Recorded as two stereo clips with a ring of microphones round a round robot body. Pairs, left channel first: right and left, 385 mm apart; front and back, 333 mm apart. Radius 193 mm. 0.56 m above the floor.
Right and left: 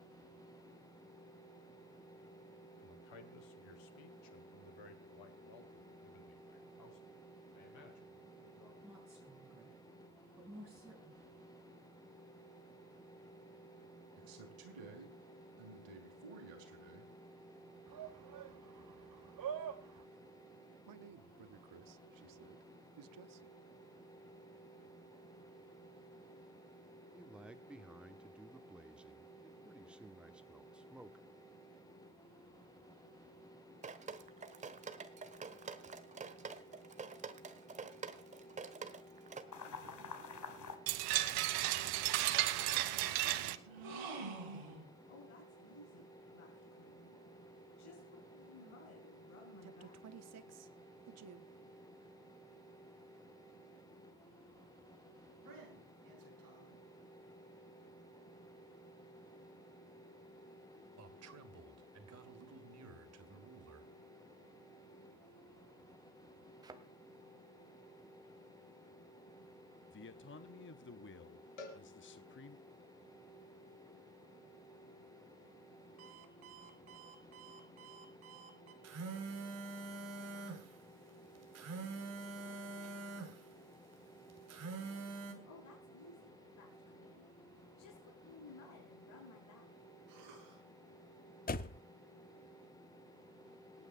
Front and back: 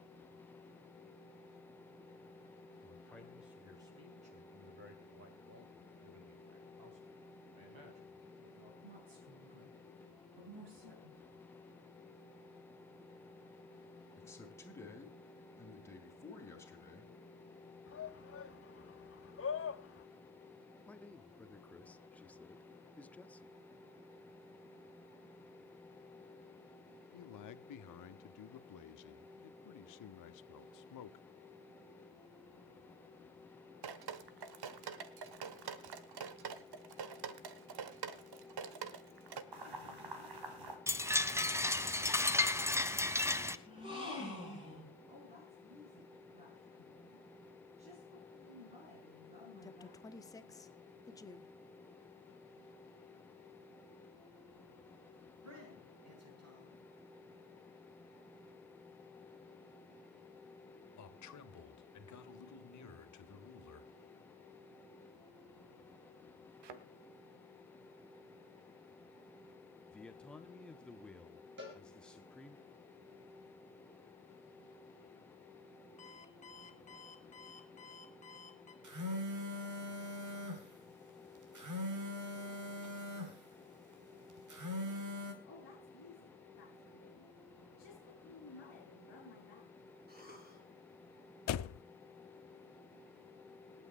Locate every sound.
2.8 s a man speaking: 80° right, 2 m; by 8.7 s 140° right, 5 m
8.8 s a woman speaking: 175° left, 6 m
14.2 s a man speaking: 80° left, 4 m
17.9 s a shout: 50° left, 2.5 m
20.9 s a man speaking: 85° left, 0.9 m
27.1 s a man speaking: 5° left, 1.0 m
33.8 s dripping: 165° left, 1.1 m
39.5 s boiling: 140° right, 2 m
40.9 s a chime: 95° left, 1.2 m
43.7 s a gasp: 105° left, 8 m
45.1 s a woman speaking: 105° right, 5 m
49.6 s a woman speaking: 75° left, 1.1 m
55.4 s a man speaking: 135° left, 8.5 m
61.0 s a man speaking: 35° left, 2 m
66.6 s a thud: 170° left, 1.3 m
69.9 s a man speaking: 85° right, 0.6 m
71.6 s a cowbell: 115° right, 3.5 m
76.0 s an alarm clock: 70° left, 2.5 m
78.8 s a phone buzzing: 145° left, 3 m
85.4 s a woman speaking: 65° right, 5.5 m
90.1 s a cough: 115° left, 9 m
91.5 s a door slam: 25° right, 0.5 m